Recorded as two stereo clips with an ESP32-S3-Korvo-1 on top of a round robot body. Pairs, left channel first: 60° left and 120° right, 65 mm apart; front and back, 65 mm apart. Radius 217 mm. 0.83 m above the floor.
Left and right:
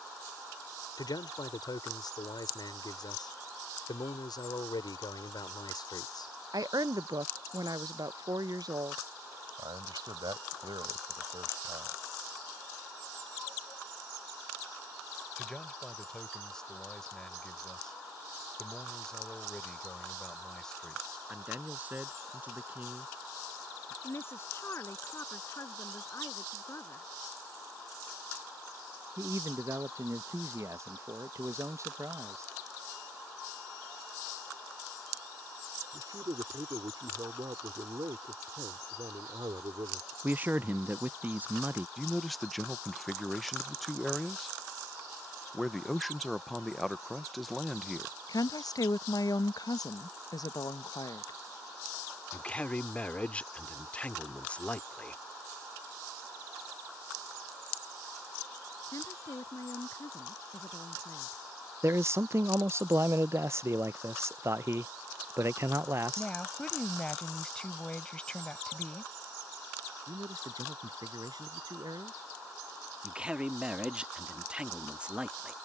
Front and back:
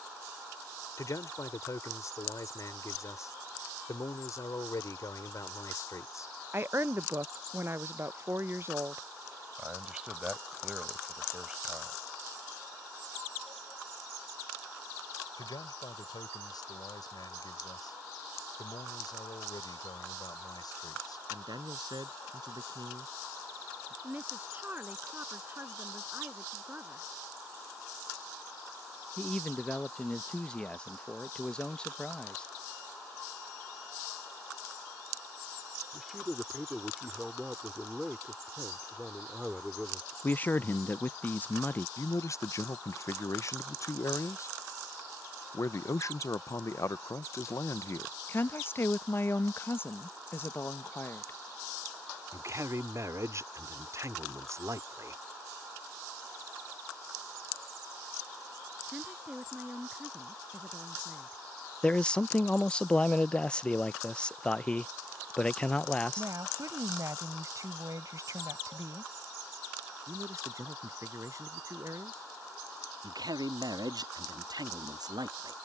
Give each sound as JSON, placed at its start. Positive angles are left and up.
{"t": 1.0, "sound": "a man speaking", "azimuth_deg": 45}
{"t": 6.5, "sound": "a woman speaking", "azimuth_deg": -130}
{"t": 9.6, "sound": "a man speaking", "azimuth_deg": -105}
{"t": 15.4, "sound": "a man speaking", "azimuth_deg": -20}
{"t": 21.3, "sound": "a man speaking", "azimuth_deg": 175}
{"t": 24.0, "sound": "a woman speaking", "azimuth_deg": 115}
{"t": 29.2, "sound": "a man speaking", "azimuth_deg": -75}
{"t": 35.9, "sound": "a man speaking", "azimuth_deg": -95}
{"t": 40.2, "sound": "a man speaking", "azimuth_deg": -60}
{"t": 42.0, "sound": "a man speaking", "azimuth_deg": -30}
{"t": 48.3, "sound": "a woman speaking", "azimuth_deg": 50}
{"t": 52.3, "sound": "a man speaking", "azimuth_deg": 135}
{"t": 58.9, "sound": "a woman speaking", "azimuth_deg": 105}
{"t": 61.8, "sound": "a man speaking", "azimuth_deg": -75}
{"t": 66.2, "sound": "a woman speaking", "azimuth_deg": 140}
{"t": 70.1, "sound": "a man speaking", "azimuth_deg": -140}
{"t": 73.0, "sound": "a man speaking", "azimuth_deg": 165}